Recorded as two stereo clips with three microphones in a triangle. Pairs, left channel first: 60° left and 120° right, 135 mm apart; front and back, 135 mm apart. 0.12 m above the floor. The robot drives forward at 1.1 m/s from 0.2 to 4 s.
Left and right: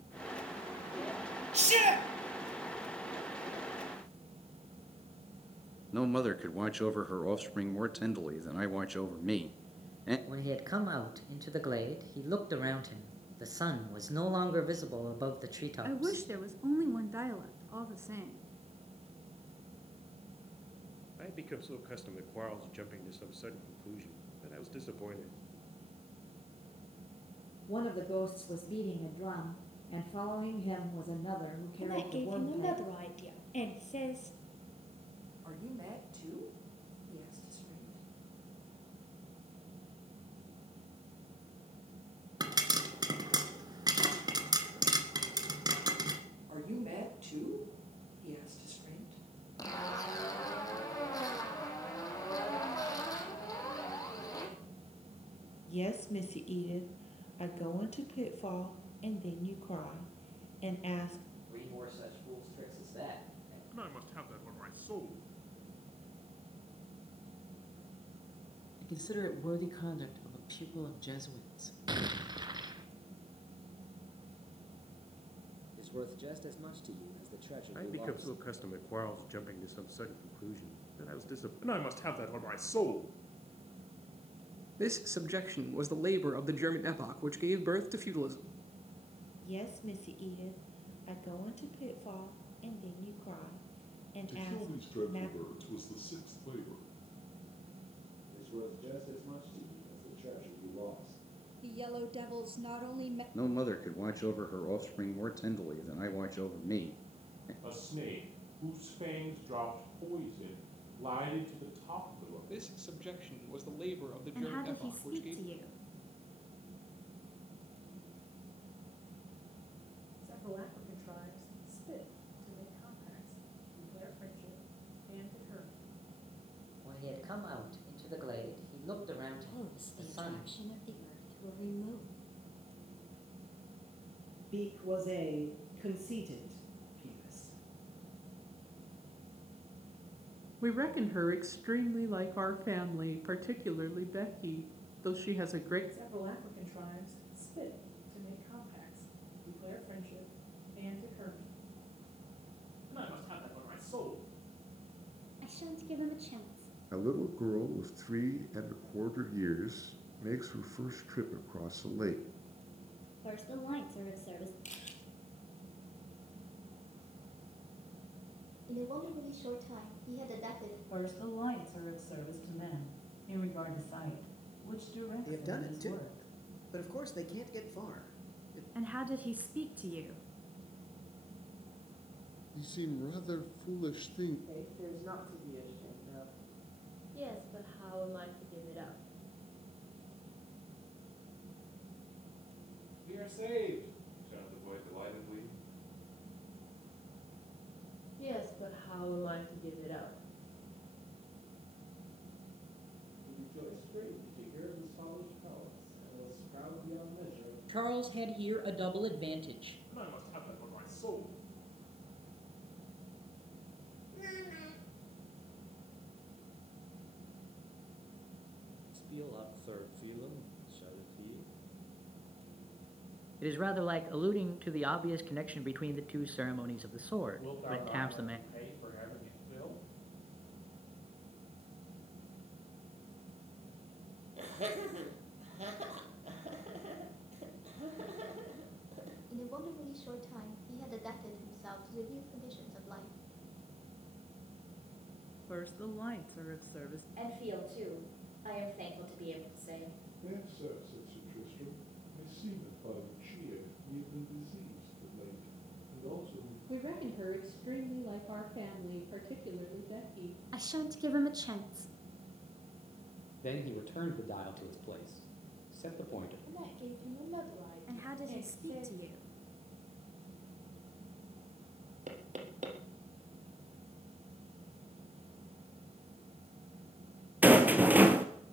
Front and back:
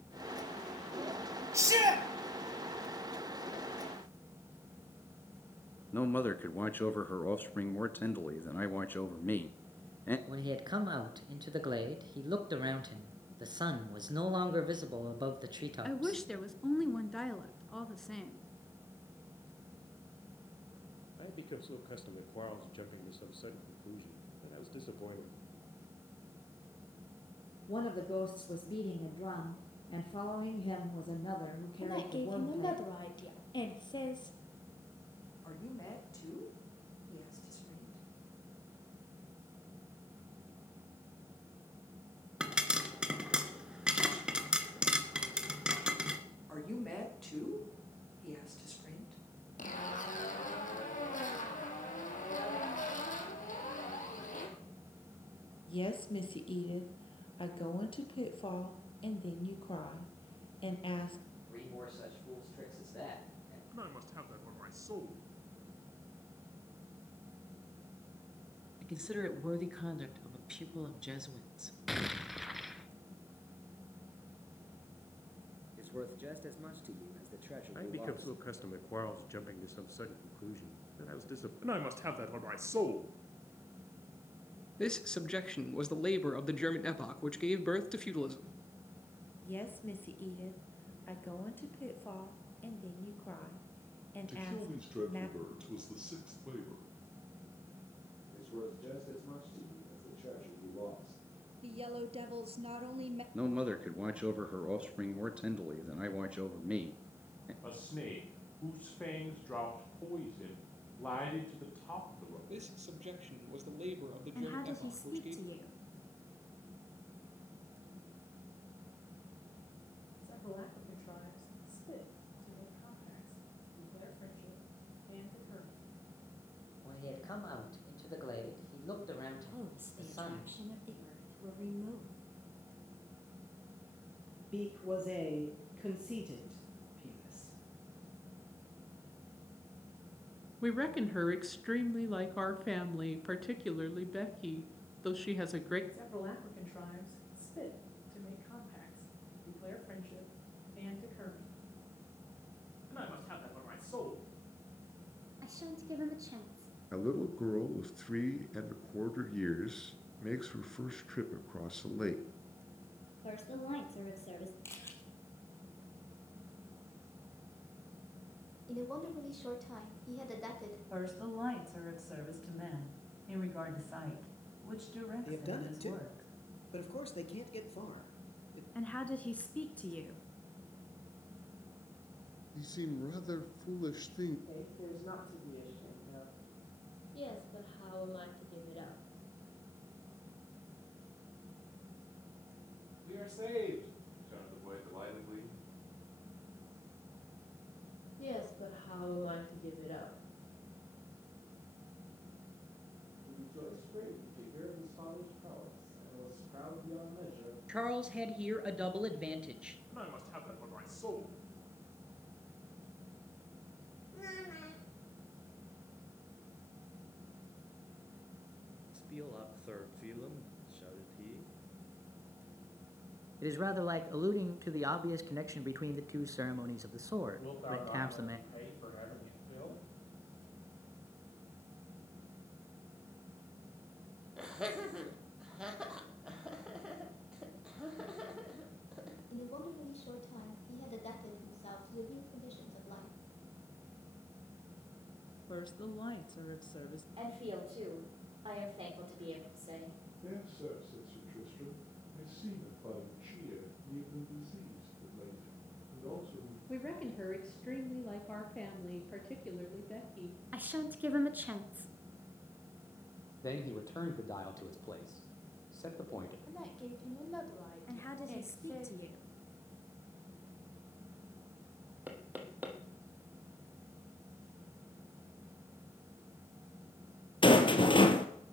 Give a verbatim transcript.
Shit! No mother could watch over her offspring more tenderly than I watch over me. Eh? When he had come out into the glade, he looked around him. The sun was no longer visible above the treetops. I wish there was only one dialect, all the same. I had become so accustomed to Quarles jumping to some sudden conclusion that I was disappointed. One of the ghosts was beating a drum, and following him was another who carried and I gave him another idea, and he says, "Are you mad too?" he asked his friend. "Are you mad too?" he asked his friend. "Yes, Missy Edith. I go into pitfall, and then you cry, and ask, three more such fool's tricks as that. And I must have that on my soul. I consider it worthy conduct of a pupil of Jesuits." It's worth just as much to you as the treasure. I become so accustomed to Quarles jumping to some sudden conclusion that I was disappointed. And I must have that on my soul. This subjection was the labor of the German epoch, which gave birth to feudalism. "Yes, Missy Edith. I go into pitfall, and then you cry, and to ask." To kill these dreadful birds was the sixth labor. It's worth just as much to you as the treasure you lost. The yellow devils not only met. No mother could watch over her offspring more tenderly than I watch over me. A snake whose fangs dropped poison glided to the top of the rope. This subjection was the labor of the German epoch. And how did he speak to you? Several African tribes split to make compacts to declare friendship and determine. When he had come out into the glade, he looked around him. Oppose the attraction of the earth were removed. Beak was a conceited pianist. "We reckon her extremely like our family, particularly Becky, though she has a great..." Several African tribes split to make compacts, declare friendship, and decur me. And I must have that on my soul. I shan't give him a chance. A little girl of three and a quarter years makes her first trip across the lake. First the lights are of service. In a wonderfully short time, he had adapted. First the lights are of service to men in regard to sight, which directs They've done his it too. work. But of course they can't get far. It and how did he speak to you? He seemed rather foolish thing. There's not to be ashamed of. Yes, but how am I to give it up? "We are saved!" shouted the boy delightedly. Yes, but how am I to give it up? He rejoiced greatly to hear of his father's prowess, and was proud beyond measure. Charles had here a double advantage. And I must have that on my soul. "Spiel ab third Pfeilen," shouted he. It is rather like alluding to the obvious connection between the two ceremonies of the sword, when it taps the man. Pay for having it filled? In a wonderfully short time, he had adapted himself to the new conditions of life. First the lights are of service. "And feel too. I am thankful to be able to say." "Yes, sir," said Sir Tristram. "I see that by cheer he had been diseased of late, and also..." "We reckon her extremely like our family, particularly Becky." "I shan't give him a chance." Then he returned the dial to its place, set the pointer. And that gave him another idea. "And how did he speak to you?"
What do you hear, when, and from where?
1.5 s a shout: 115° right, 2.5 m; by 2.0 s 125° right, 3 m
5.9 s a man speaking: 35° right, 1.1 m
10.3 s a man speaking: 160° right, 1.9 m
15.8 s a woman speaking: 85° right, 1.3 m
21.2 s a man speaking: 35° right, 1.8 m
27.7 s a woman speaking: 35° left, 2 m
31.8 s a woman speaking: 50° left, 3.5 m
35.4 s a woman speaking: 65° right, 6 m
42.4 s a pop: 105° right, 1.9 m
46.5 s a woman speaking: 90° right, 9.5 m
49.6 s a zipper: 5° right, 3 m
55.7 s a woman speaking: 40° left, 3 m
61.5 s a man speaking: 80° right, 9 m
63.7 s a man speaking: straight behind, 1.6 m
68.8 s a woman speaking: 95° left, 1.8 m
71.9 s an explosion: 90° right, 1.1 m
75.8 s a man speaking: 115° right, 1.5 m
77.7 s a man speaking: 30° left, 1.3 m
81.6 s a man speaking: 120° left, 1.9 m
84.8 s a man speaking: 80° right, 1.3 m
89.4 s a woman speaking: 75° left, 2.5 m
94.3 s a man speaking: 100° left, 3.5 m
98.3 s a man speaking: 75° right, 9 m
101.6 s a woman speaking: 155° right, 1.9 m
103.3 s a man speaking: 105° left, 1.3 m
107.6 s a man speaking: 80° right, 5.5 m
112.5 s a man speaking: 155° left, 2.5 m
114.3 s a woman speaking: 5° left, 1.5 m
120.2 s a woman speaking: 55° right, 7.5 m
126.8 s a man speaking: 65° right, 5.5 m
129.5 s a woman speaking: 105° left, 3.5 m
134.5 s a man speaking: 100° right, 3 m
140.6 s a woman speaking: 90° right, 1.8 m
145.9 s a woman speaking: 80° right, 8 m
152.9 s a man speaking: 75° right, 9.5 m
155.4 s a woman speaking: 125° right, 1.8 m
156.9 s a man speaking: 85° right, 1.9 m
163.2 s a woman speaking: 25° left, 3 m
164.7 s a camera shutter: 70° left, 3 m
168.7 s a woman speaking: 90° right, 6.5 m
170.9 s a woman speaking: 95° left, 7.5 m
175.2 s a man speaking: 10° left, 2.5 m
178.8 s a woman speaking: 60° right, 1.5 m
182.5 s a man speaking: 40° left, 1.4 m
184.5 s a woman speaking: 55° right, 8 m
187.1 s a woman speaking: 45° right, 4.5 m
193.0 s a man speaking: 115° right, 9.5 m
198.2 s a woman speaking: 25° left, 6 m
203.3 s a man speaking: 125° right, 5.5 m
207.7 s a man speaking: 100° right, 2 m
209.9 s a man speaking: 90° left, 6.5 m
214.1 s a child speaking: 70° left, 4.5 m
218.9 s a man speaking: 100° right, 2 m
223.4 s a man speaking: 175° left, 1.2 m
227.4 s a man speaking: 45° left, 8 m
234.4 s laughter: 95° right, 3.5 m
239.3 s a woman speaking: 35° right, 5.5 m
245.5 s a woman speaking: 10° right, 1.7 m
247.2 s a woman speaking: 135° right, 8.5 m
250.2 s a man speaking: 95° right, 9 m
256.7 s a woman speaking: 80° right, 3 m
260.5 s a woman speaking: 115° right, 1.7 m
263.4 s a man speaking: 65° left, 3.5 m
266.5 s a woman speaking: 85° right, 4.5 m
267.9 s a woman speaking: 60° right, 2 m
272.1 s knocking: 105° right, 2.5 m
277.4 s a rattle: 45° right, 1.7 m